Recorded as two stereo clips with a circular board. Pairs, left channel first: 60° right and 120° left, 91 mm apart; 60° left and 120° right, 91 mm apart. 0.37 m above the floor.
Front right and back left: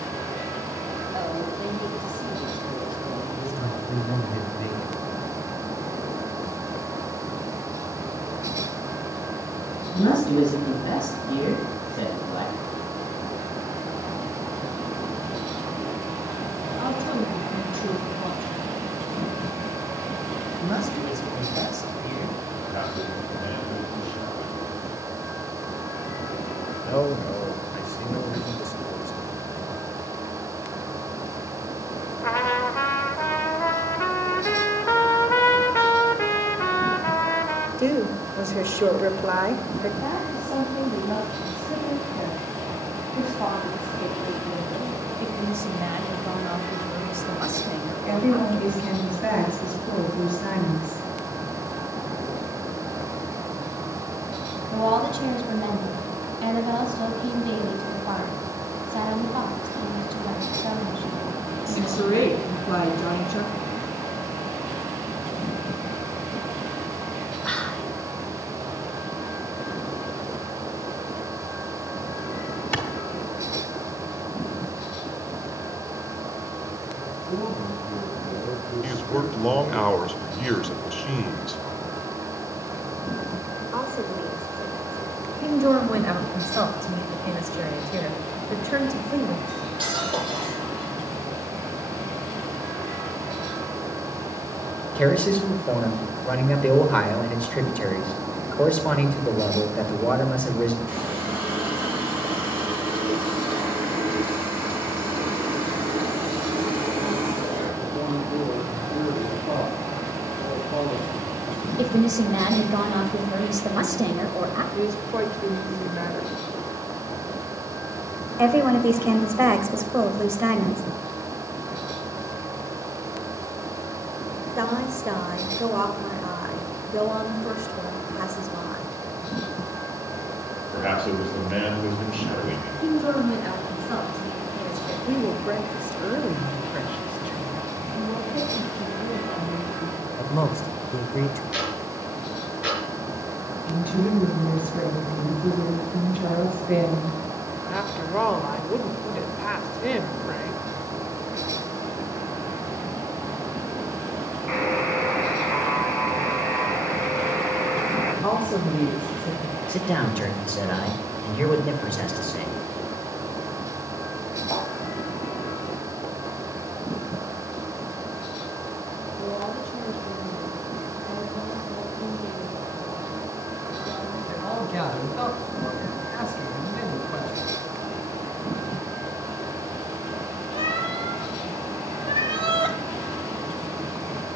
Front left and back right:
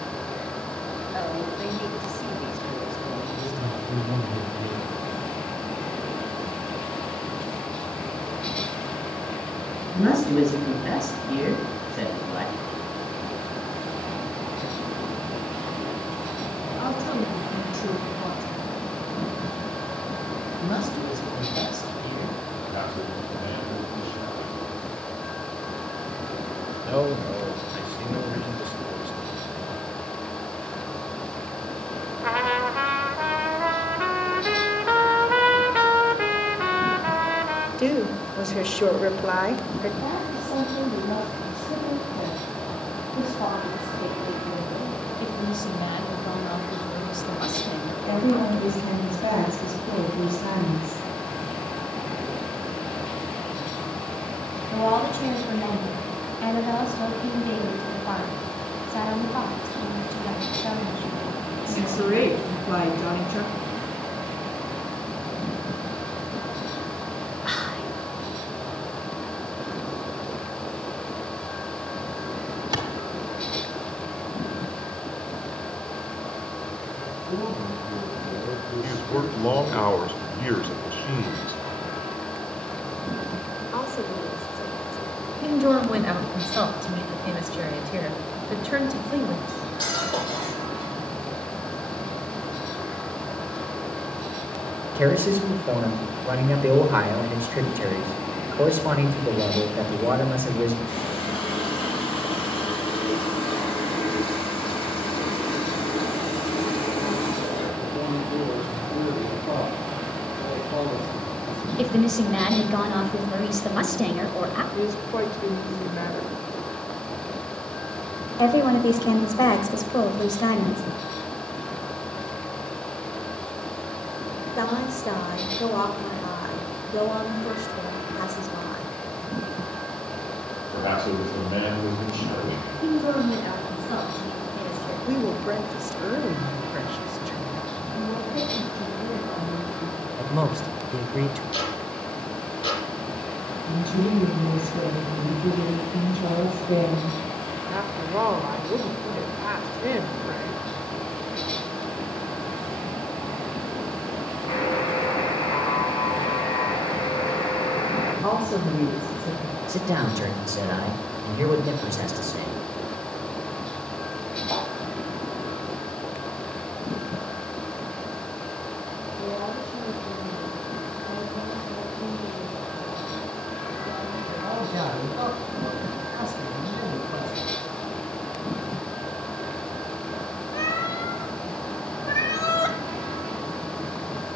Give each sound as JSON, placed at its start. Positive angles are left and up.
{"t": 1.1, "sound": "a woman speaking", "azimuth_deg": 140, "distance_m": 2.0}
{"t": 3.4, "sound": "a man speaking", "azimuth_deg": -110, "distance_m": 1.6}
{"t": 9.9, "sound": "a man speaking", "azimuth_deg": -25, "distance_m": 5.0}
{"t": 16.8, "sound": "a woman speaking", "azimuth_deg": 95, "distance_m": 4.5}
{"t": 20.6, "sound": "a man speaking", "azimuth_deg": 75, "distance_m": 2.5}
{"t": 22.6, "sound": "a man speaking", "azimuth_deg": 80, "distance_m": 7.0}
{"t": 26.9, "sound": "a man speaking", "azimuth_deg": -55, "distance_m": 0.9}
{"t": 32.2, "sound": "a trumpet", "azimuth_deg": -60, "distance_m": 1.1}
{"t": 37.8, "sound": "a woman speaking", "azimuth_deg": 140, "distance_m": 0.9}
{"t": 40.0, "sound": "a woman speaking", "azimuth_deg": 50, "distance_m": 2.5}
{"t": 45.2, "sound": "a woman speaking", "azimuth_deg": 65, "distance_m": 1.4}
{"t": 48.1, "sound": "a woman speaking", "azimuth_deg": 40, "distance_m": 6.5}
{"t": 54.7, "sound": "a woman speaking", "azimuth_deg": 125, "distance_m": 2.5}
{"t": 61.7, "sound": "a woman speaking", "azimuth_deg": -5, "distance_m": 3.5}
{"t": 67.5, "sound": "whispering", "azimuth_deg": -15, "distance_m": 0.8}
{"t": 72.7, "sound": "a clap", "azimuth_deg": -135, "distance_m": 1.9}
{"t": 77.0, "sound": "a man speaking", "azimuth_deg": 85, "distance_m": 2.0}
{"t": 78.8, "sound": "a man speaking", "azimuth_deg": 20, "distance_m": 0.9}
{"t": 83.7, "sound": "a woman speaking", "azimuth_deg": 70, "distance_m": 1.1}
{"t": 85.4, "sound": "a woman speaking", "azimuth_deg": 165, "distance_m": 1.8}
{"t": 89.5, "sound": "cutlery clinking", "azimuth_deg": 90, "distance_m": 6.5}
{"t": 95.0, "sound": "a man speaking", "azimuth_deg": -110, "distance_m": 1.4}
{"t": 100.9, "sound": "a running tap", "azimuth_deg": 50, "distance_m": 7.5}
{"t": 107.8, "sound": "a man speaking", "azimuth_deg": 90, "distance_m": 6.5}
{"t": 111.8, "sound": "a woman speaking", "azimuth_deg": 145, "distance_m": 1.3}
{"t": 114.7, "sound": "a woman speaking", "azimuth_deg": 85, "distance_m": 1.1}
{"t": 118.4, "sound": "a woman speaking", "azimuth_deg": 70, "distance_m": 1.3}
{"t": 124.6, "sound": "a woman speaking", "azimuth_deg": 75, "distance_m": 1.3}
{"t": 130.7, "sound": "a man speaking", "azimuth_deg": 45, "distance_m": 8.0}
{"t": 132.8, "sound": "a woman speaking", "azimuth_deg": 60, "distance_m": 5.5}
{"t": 135.1, "sound": "a woman speaking", "azimuth_deg": 165, "distance_m": 0.9}
{"t": 137.9, "sound": "a woman speaking", "azimuth_deg": 85, "distance_m": 6.0}
{"t": 140.2, "sound": "a man speaking", "azimuth_deg": -45, "distance_m": 0.9}
{"t": 141.5, "sound": "ticking", "azimuth_deg": 40, "distance_m": 5.0}
{"t": 143.7, "sound": "a woman speaking", "azimuth_deg": 50, "distance_m": 5.5}
{"t": 147.7, "sound": "a woman speaking", "azimuth_deg": -135, "distance_m": 0.9}
{"t": 154.5, "sound": "a buzzer", "azimuth_deg": 30, "distance_m": 3.5}
{"t": 158.2, "sound": "a woman speaking", "azimuth_deg": 0, "distance_m": 1.7}
{"t": 159.7, "sound": "a man speaking", "azimuth_deg": -120, "distance_m": 1.4}
{"t": 164.5, "sound": "a thud", "azimuth_deg": 5, "distance_m": 3.5}
{"t": 169.2, "sound": "a woman speaking", "azimuth_deg": 55, "distance_m": 6.0}
{"t": 174.3, "sound": "a man speaking", "azimuth_deg": -145, "distance_m": 2.0}
{"t": 180.5, "sound": "a cat meowing", "azimuth_deg": 105, "distance_m": 0.9}